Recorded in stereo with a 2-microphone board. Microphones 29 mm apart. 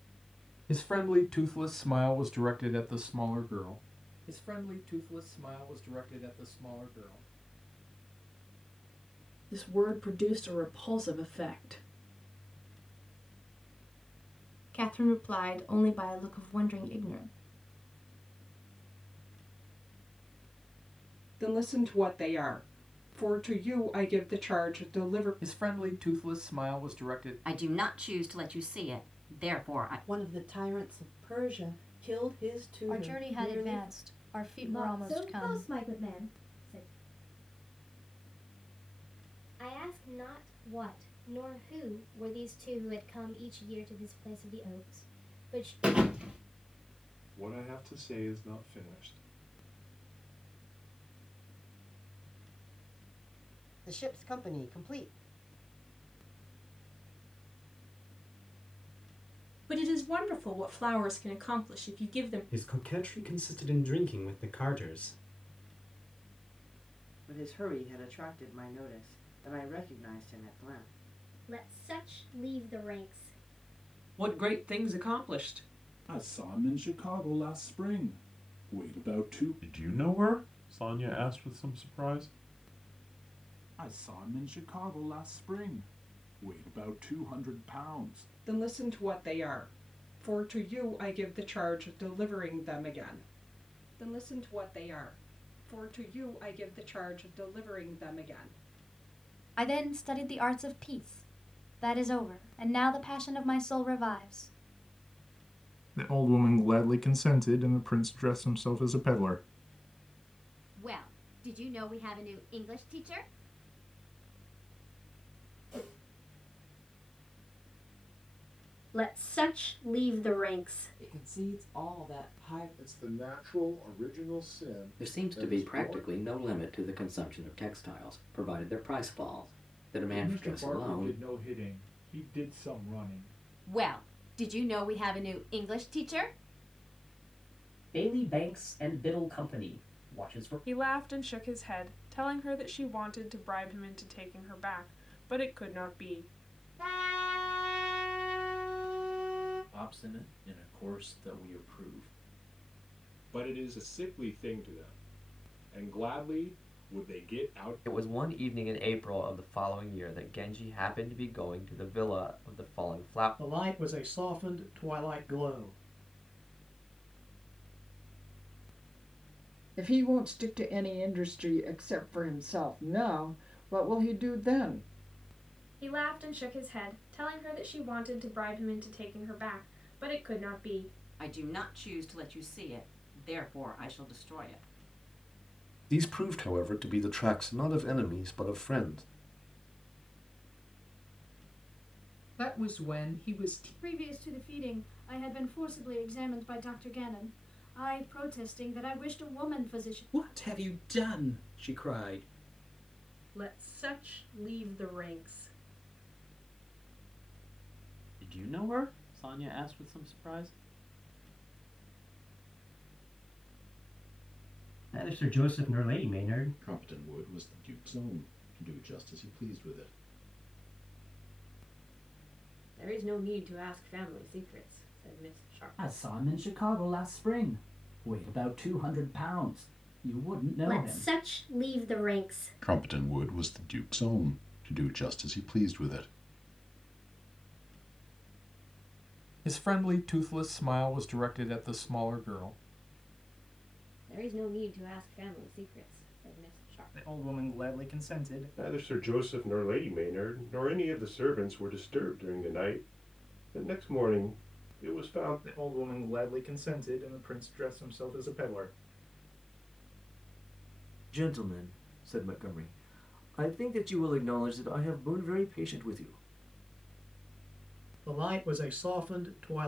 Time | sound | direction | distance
0.7 | a man speaking | 40° left (ahead or behind) | 1.2 m
4.3 | a man speaking | 5° right (ahead or behind) | 4 m
9.5 | a woman speaking | 10° left (ahead or behind) | 2.5 m
14.7 | a woman speaking | 50° left (ahead or behind) | 1.7 m
21.4 | a woman speaking | centre (ahead or behind) | 3 m
25.4 | a man speaking | 30° right (ahead or behind) | 1.1 m
27.4 | a woman speaking | 45° right (ahead or behind) | 2 m
30.1 | a woman speaking | 45° right (ahead or behind) | 4.5 m
32.9 | a woman speaking | 20° right (ahead or behind) | 1.1 m
34.6 | a woman speaking | 15° left (ahead or behind) | 2 m
39.6 | a woman speaking | 5° right (ahead or behind) | 5.5 m
45.8 | a thud | 30° right (ahead or behind) | 1.6 m
47.4 | a man speaking | 10° right (ahead or behind) | 5.5 m
53.9 | a man speaking | 30° left (ahead or behind) | 1.2 m
59.7 | a woman speaking | 10° right (ahead or behind) | 3.5 m
62.5 | a man speaking | 35° left (ahead or behind) | 3.5 m
67.3 | a man speaking | 25° left (ahead or behind) | 3 m
71.5 | a woman speaking | 25° right (ahead or behind) | 4 m
74.2 | a woman speaking | 45° right (ahead or behind) | 2 m
76.1 | a man speaking | 15° right (ahead or behind) | 5.5 m
79.6 | a man speaking | 25° right (ahead or behind) | 1.1 m
83.8 | a man speaking | 40° right (ahead or behind) | 1.4 m
88.5 | a woman speaking | 10° right (ahead or behind) | 3.5 m
94.0 | a woman speaking | 25° left (ahead or behind) | 2.5 m
99.6 | a woman speaking | 25° left (ahead or behind) | 1.0 m
106.0 | a man speaking | 5° left (ahead or behind) | 1.1 m
110.8 | a woman speaking | 40° right (ahead or behind) | 2.0 m
115.7 | a whoosh | 5° right (ahead or behind) | 5.5 m
118.9 | a woman speaking | 35° left (ahead or behind) | 2 m
121.0 | a woman speaking | 5° right (ahead or behind) | 4 m
122.8 | a man speaking | 10° right (ahead or behind) | 5.5 m
125.0 | a man speaking | centre (ahead or behind) | 4.5 m
130.1 | a man speaking | 40° right (ahead or behind) | 5 m
133.7 | a woman speaking | 10° right (ahead or behind) | 1.2 m
137.9 | a woman speaking | 25° left (ahead or behind) | 3.5 m
140.7 | a woman speaking | 5° left (ahead or behind) | 1.1 m
146.8 | a trumpet | 35° right (ahead or behind) | 4 m
149.7 | a man speaking | 5° right (ahead or behind) | 4 m
153.3 | a man speaking | 5° right (ahead or behind) | 6 m
157.8 | a man speaking | 35° left (ahead or behind) | 1.5 m
163.4 | a man speaking | 55° right (ahead or behind) | 3.5 m
169.8 | a woman speaking | 40° right (ahead or behind) | 1.3 m
175.8 | a woman speaking | 55° right (ahead or behind) | 3 m
181.2 | a woman speaking | centre (ahead or behind) | 3 m
185.9 | a man speaking | 15° left (ahead or behind) | 1.4 m
192.4 | a woman speaking | 45° left (ahead or behind) | 2.5 m
193.8 | a woman speaking | 35° left (ahead or behind) | 2 m
200.1 | a man speaking | 5° left (ahead or behind) | 2.5 m
203.3 | a woman speaking | 55° right (ahead or behind) | 2.5 m
208.2 | a man speaking | 35° right (ahead or behind) | 1.2 m
214.9 | a man speaking | 50° left (ahead or behind) | 3.5 m
216.6 | a man speaking | 45° right (ahead or behind) | 4.5 m
222.8 | a woman speaking | 45° right (ahead or behind) | 3 m
225.8 | a man speaking | 15° right (ahead or behind) | 2.0 m
230.7 | a woman speaking | 5° left (ahead or behind) | 3 m
232.6 | a man speaking | 15° left (ahead or behind) | 1.2 m
239.4 | a man speaking | 5° right (ahead or behind) | 1.1 m
244.1 | a woman speaking | 25° right (ahead or behind) | 4 m
246.9 | a man speaking | 5° left (ahead or behind) | 1.4 m
248.6 | a man speaking | centre (ahead or behind) | 4.5 m
255.4 | a man speaking | 45° right (ahead or behind) | 3.5 m
261.1 | a man speaking | 10° right (ahead or behind) | 2 m
268.1 | a man speaking | 55° right (ahead or behind) | 2.5 m